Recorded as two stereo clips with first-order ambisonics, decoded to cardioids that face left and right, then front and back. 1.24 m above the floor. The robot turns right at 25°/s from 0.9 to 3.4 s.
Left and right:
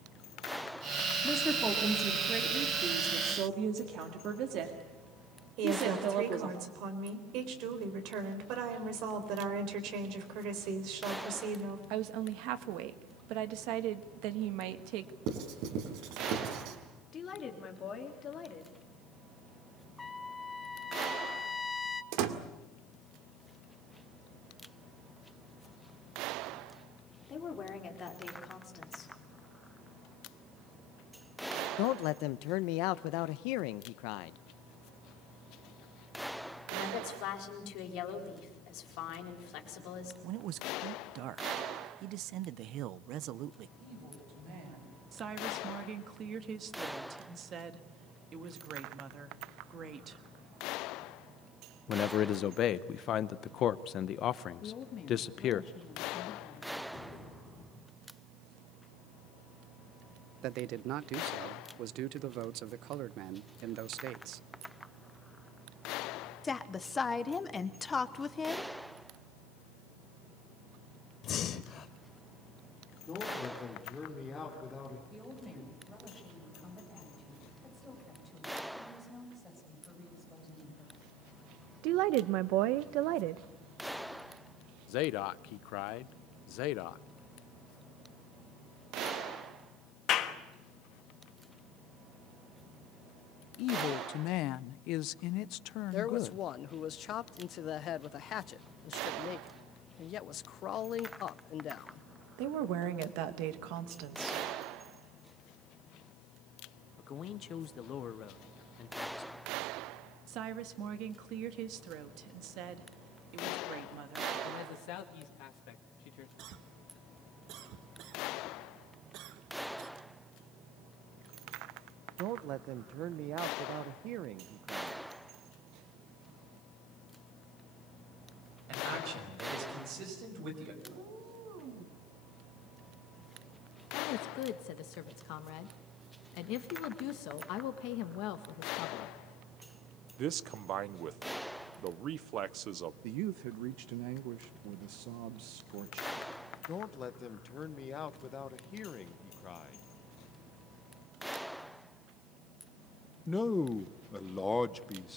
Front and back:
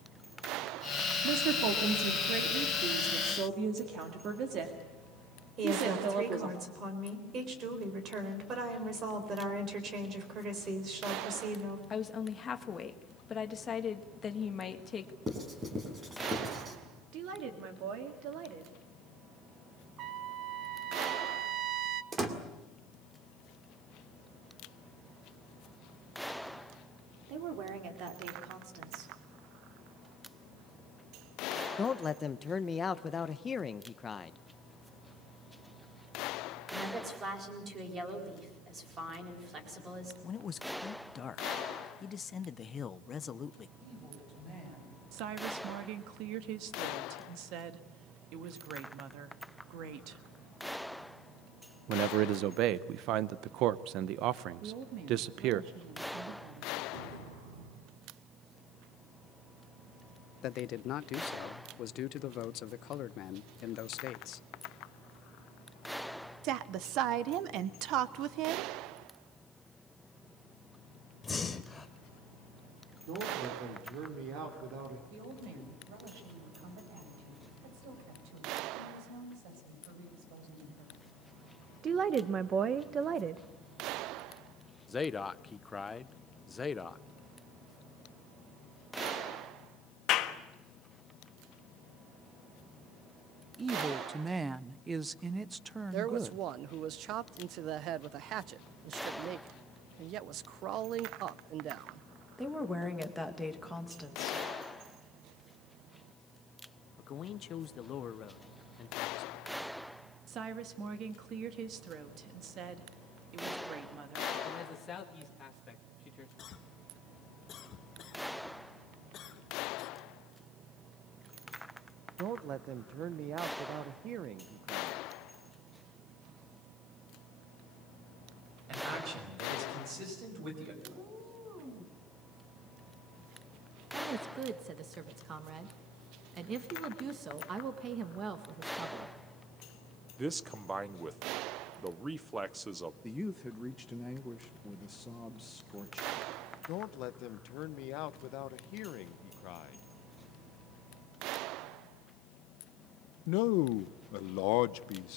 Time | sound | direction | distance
1.2 | a woman speaking | 175° left | 2 m
5.6 | a woman speaking | 125° right | 4 m
11.9 | a woman speaking | 70° right | 1.7 m
15.3 | writing | 105° right | 4 m
17.1 | a woman speaking | 150° left | 3 m
20.0 | a trumpet | 160° left | 0.7 m
22.1 | a door slam | 110° right | 2 m
27.3 | a woman speaking | 155° left | 3 m
31.8 | a man speaking | 70° left | 0.6 m
36.7 | a woman speaking | 115° left | 4 m
40.2 | a man speaking | 60° right | 0.7 m
43.8 | a woman speaking | 120° right | 7.5 m
45.1 | a woman speaking | 150° right | 1.6 m
51.9 | a man speaking | 140° left | 0.7 m
54.6 | a woman speaking | 145° left | 2 m
56.9 | an explosion | 175° left | 5 m
60.4 | a man speaking | 50° right | 0.5 m
66.4 | a woman speaking | 160° left | 0.9 m
71.2 | breathing | 70° left | 1.1 m
73.1 | a man speaking | 165° left | 2.5 m
75.1 | a woman speaking | straight behind | 7 m
81.8 | a woman speaking | 120° right | 0.7 m
84.9 | a man speaking | 75° left | 0.6 m
90.1 | a clap | 45° left | 1.4 m
93.6 | a woman speaking | 105° left | 0.5 m
95.9 | a man speaking | 140° left | 0.5 m
102.4 | a woman speaking | 95° right | 1.8 m
107.0 | a man speaking | 45° left | 0.8 m
110.3 | a woman speaking | 125° right | 1.6 m
114.4 | a man speaking | 75° left | 2.0 m
116.4 | a cough | 55° right | 1.3 m
122.2 | a man speaking | 130° right | 0.6 m
128.7 | a man speaking | 130° right | 5.5 m
130.8 | a cat meowing | 120° right | 3.5 m
133.9 | a woman speaking | 120° left | 1.2 m
140.2 | a man speaking | 105° right | 0.6 m
143.0 | a man speaking | 90° right | 0.6 m
146.7 | a man speaking | 30° left | 1.0 m
153.3 | a man speaking | 10° left | 0.5 m